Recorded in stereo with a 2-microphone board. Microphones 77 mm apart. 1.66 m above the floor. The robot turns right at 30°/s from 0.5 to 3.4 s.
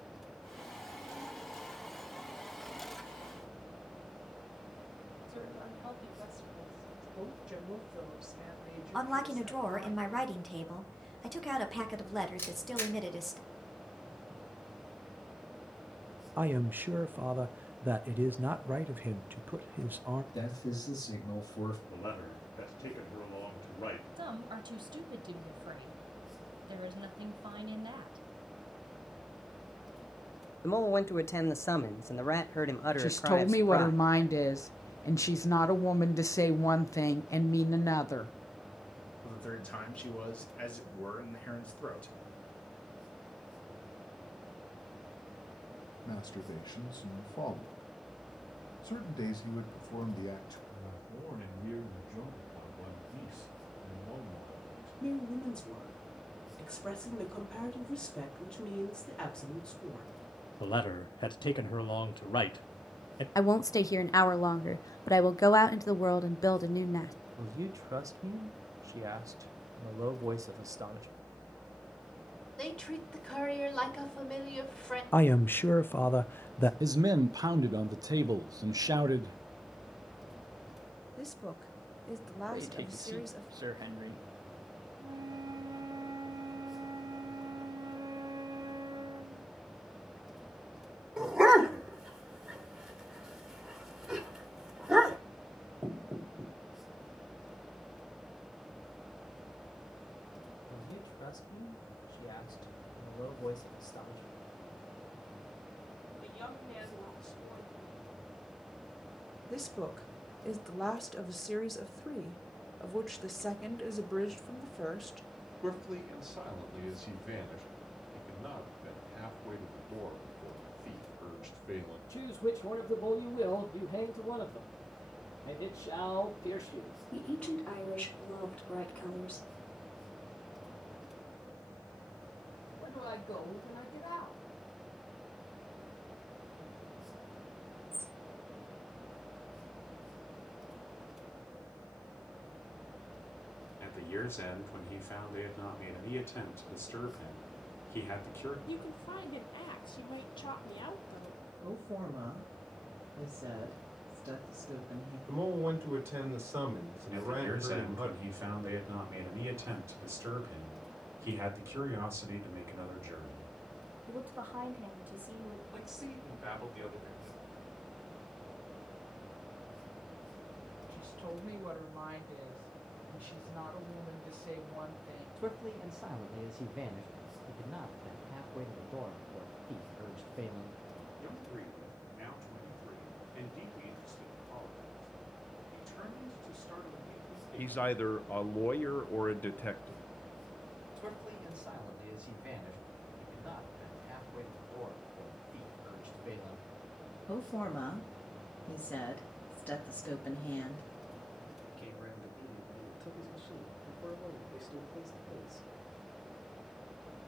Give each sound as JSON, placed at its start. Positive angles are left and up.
{"t": 5.3, "sound": "a woman speaking", "side_deg": -5, "distance_m": 6.0}
{"t": 7.2, "sound": "a woman speaking", "side_deg": -10, "distance_m": 3.5}
{"t": 8.9, "sound": "a woman speaking", "side_deg": 0, "distance_m": 1.9}
{"t": 12.4, "sound": "a camera shutter", "side_deg": 25, "distance_m": 2.0}
{"t": 16.4, "sound": "a man speaking", "side_deg": -25, "distance_m": 0.6}
{"t": 20.3, "sound": "a man speaking", "side_deg": 60, "distance_m": 2.5}
{"t": 21.9, "sound": "a man speaking", "side_deg": 65, "distance_m": 2.0}
{"t": 24.2, "sound": "a woman speaking", "side_deg": -75, "distance_m": 1.3}
{"t": 30.6, "sound": "a man speaking", "side_deg": 35, "distance_m": 0.7}
{"t": 33.0, "sound": "a woman speaking", "side_deg": 40, "distance_m": 0.6}
{"t": 39.2, "sound": "a man speaking", "side_deg": 15, "distance_m": 2.5}
{"t": 46.0, "sound": "a man speaking", "side_deg": 60, "distance_m": 1.6}
{"t": 50.7, "sound": "a man speaking", "side_deg": -5, "distance_m": 3.0}
{"t": 55.0, "sound": "a woman speaking", "side_deg": 10, "distance_m": 3.0}
{"t": 60.6, "sound": "a man speaking", "side_deg": 85, "distance_m": 0.8}
{"t": 63.4, "sound": "a woman speaking", "side_deg": 50, "distance_m": 0.6}
{"t": 67.4, "sound": "a man speaking", "side_deg": -45, "distance_m": 0.8}
{"t": 72.6, "sound": "a woman speaking", "side_deg": 15, "distance_m": 2.0}
{"t": 75.1, "sound": "a man speaking", "side_deg": 30, "distance_m": 0.5}
{"t": 76.8, "sound": "a man speaking", "side_deg": -55, "distance_m": 0.7}
{"t": 81.2, "sound": "a woman speaking", "side_deg": 0, "distance_m": 0.9}
{"t": 82.5, "sound": "a man speaking", "side_deg": -60, "distance_m": 0.9}
{"t": 85.0, "sound": "a flute", "side_deg": -60, "distance_m": 0.8}
{"t": 91.2, "sound": "a dog barking", "side_deg": -5, "distance_m": 1.5}
{"t": 95.8, "sound": "knocking", "side_deg": -30, "distance_m": 1.9}
{"t": 100.7, "sound": "a man speaking", "side_deg": 60, "distance_m": 2.5}
{"t": 106.2, "sound": "a woman speaking", "side_deg": 5, "distance_m": 3.5}
{"t": 109.5, "sound": "a woman speaking", "side_deg": 5, "distance_m": 1.6}
{"t": 115.6, "sound": "a man speaking", "side_deg": -10, "distance_m": 3.0}
{"t": 122.1, "sound": "a man speaking", "side_deg": 50, "distance_m": 2.5}
{"t": 127.1, "sound": "a woman speaking", "side_deg": 15, "distance_m": 3.5}
{"t": 132.8, "sound": "a woman speaking", "side_deg": 85, "distance_m": 2.5}
{"t": 137.9, "sound": "a bird", "side_deg": -35, "distance_m": 0.6}
{"t": 143.8, "sound": "a man speaking", "side_deg": 30, "distance_m": 3.0}
{"t": 148.7, "sound": "a woman speaking", "side_deg": 80, "distance_m": 1.6}
{"t": 151.6, "sound": "a woman speaking", "side_deg": -40, "distance_m": 2.0}
{"t": 155.3, "sound": "a man speaking", "side_deg": -35, "distance_m": 4.5}
{"t": 157.1, "sound": "a man speaking", "side_deg": -40, "distance_m": 3.5}
{"t": 164.1, "sound": "a woman speaking", "side_deg": -25, "distance_m": 3.0}
{"t": 165.7, "sound": "a man speaking", "side_deg": -5, "distance_m": 6.0}
{"t": 170.9, "sound": "a woman speaking", "side_deg": -25, "distance_m": 5.5}
{"t": 175.4, "sound": "a man speaking", "side_deg": -10, "distance_m": 0.9}
{"t": 181.2, "sound": "a man speaking", "side_deg": 0, "distance_m": 4.0}
{"t": 187.6, "sound": "a man speaking", "side_deg": 25, "distance_m": 0.8}
{"t": 191.0, "sound": "a man speaking", "side_deg": -20, "distance_m": 3.5}
{"t": 197.3, "sound": "a woman speaking", "side_deg": 20, "distance_m": 3.0}
{"t": 201.7, "sound": "a man speaking", "side_deg": 0, "distance_m": 4.0}